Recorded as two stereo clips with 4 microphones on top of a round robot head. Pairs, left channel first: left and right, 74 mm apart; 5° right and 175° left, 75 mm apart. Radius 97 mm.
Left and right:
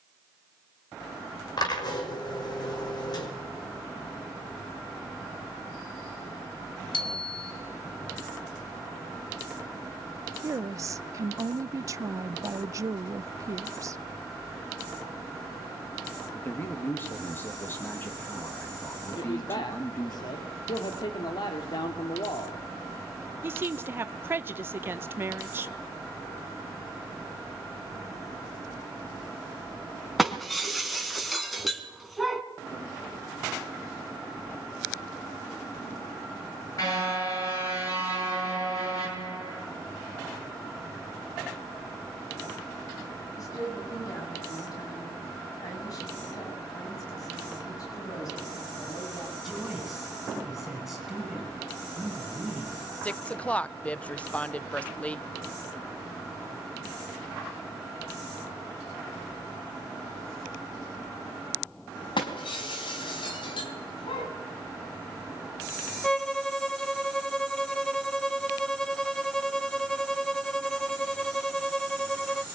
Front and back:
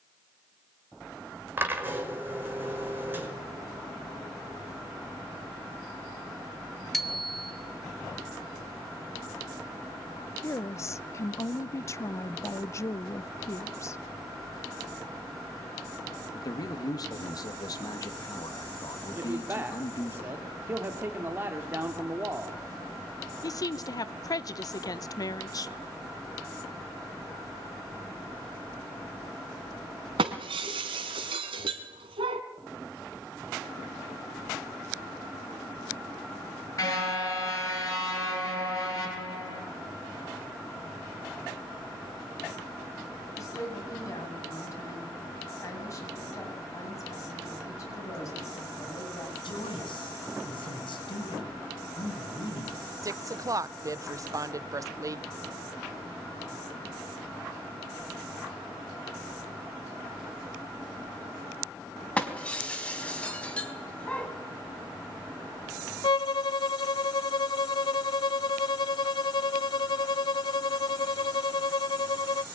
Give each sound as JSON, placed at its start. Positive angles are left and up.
{"t": 1.6, "sound": "a drill", "azimuth_deg": 115, "distance_m": 5.5}
{"t": 6.9, "sound": "a bicycle bell", "azimuth_deg": 85, "distance_m": 3.0}
{"t": 10.4, "sound": "a woman speaking", "azimuth_deg": -50, "distance_m": 0.6}
{"t": 16.3, "sound": "a man speaking", "azimuth_deg": 25, "distance_m": 2.5}
{"t": 19.1, "sound": "a man speaking", "azimuth_deg": 115, "distance_m": 2.5}
{"t": 23.4, "sound": "a woman speaking", "azimuth_deg": -35, "distance_m": 1.1}
{"t": 30.2, "sound": "breaking glass", "azimuth_deg": 180, "distance_m": 2.5}
{"t": 36.8, "sound": "a car horn", "azimuth_deg": 40, "distance_m": 9.5}
{"t": 43.4, "sound": "a woman speaking", "azimuth_deg": 45, "distance_m": 8.5}
{"t": 49.4, "sound": "a man speaking", "azimuth_deg": 0, "distance_m": 6.5}
{"t": 53.0, "sound": "a woman speaking", "azimuth_deg": 155, "distance_m": 1.0}
{"t": 62.2, "sound": "breaking glass", "azimuth_deg": 70, "distance_m": 4.0}
{"t": 66.0, "sound": "a violin", "azimuth_deg": 10, "distance_m": 0.5}